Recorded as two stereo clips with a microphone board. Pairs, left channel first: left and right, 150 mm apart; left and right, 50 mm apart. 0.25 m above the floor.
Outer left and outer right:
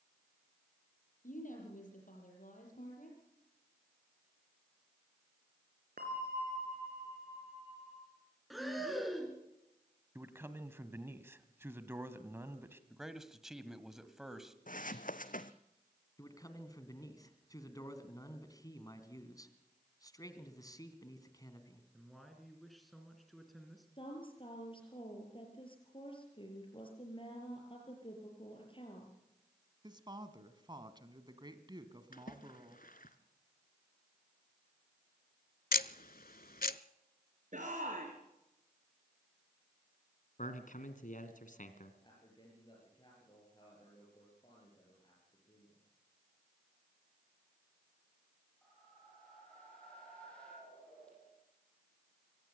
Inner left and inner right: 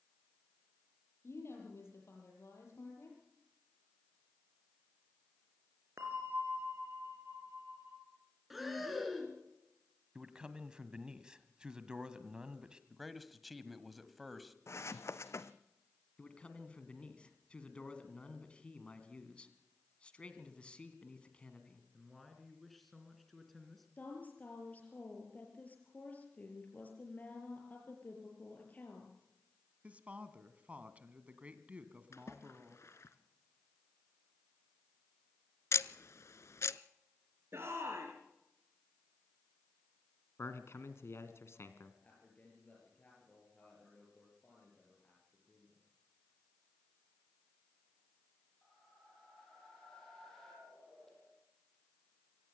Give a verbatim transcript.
You know who is the father, Lars, Margaret? He would come in from beneath, through the door that none but he... The greatest achievement was at first. He would come in from beneath, through the door that none but he might use, straight into the seat beneath the canopy. And why do you wish so much to attend this? Some scholars hold that this coarse food was the manna of the biblical account. His father fought under the great Duke of Marlborough. Die! Byrne had come into the editor's sanctum. After Genji left the capital, however, no correspondence ever passed between them.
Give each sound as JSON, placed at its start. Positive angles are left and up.
{"t": 1.2, "sound": "a woman speaking", "side_deg": 60, "distance_m": 7.5}
{"t": 6.0, "sound": "a bell", "side_deg": -70, "distance_m": 3.0}
{"t": 8.5, "sound": "breathing", "side_deg": 0, "distance_m": 3.5}
{"t": 10.2, "sound": "a man speaking", "side_deg": -15, "distance_m": 1.5}
{"t": 12.9, "sound": "a man speaking", "side_deg": 0, "distance_m": 1.5}
{"t": 14.7, "sound": "footsteps", "side_deg": 65, "distance_m": 1.0}
{"t": 16.2, "sound": "a man speaking", "side_deg": 25, "distance_m": 2.5}
{"t": 21.9, "sound": "a man speaking", "side_deg": 0, "distance_m": 3.0}
{"t": 24.0, "sound": "a woman speaking", "side_deg": 35, "distance_m": 4.5}
{"t": 29.8, "sound": "a woman speaking", "side_deg": -30, "distance_m": 1.8}
{"t": 32.1, "sound": "a splash", "side_deg": 75, "distance_m": 1.5}
{"t": 35.7, "sound": "ticking", "side_deg": 80, "distance_m": 0.6}
{"t": 37.5, "sound": "a shout", "side_deg": -60, "distance_m": 3.5}
{"t": 40.4, "sound": "a man speaking", "side_deg": 60, "distance_m": 2.0}
{"t": 42.0, "sound": "a man speaking", "side_deg": 35, "distance_m": 6.0}
{"t": 48.6, "sound": "a whoosh", "side_deg": 10, "distance_m": 8.0}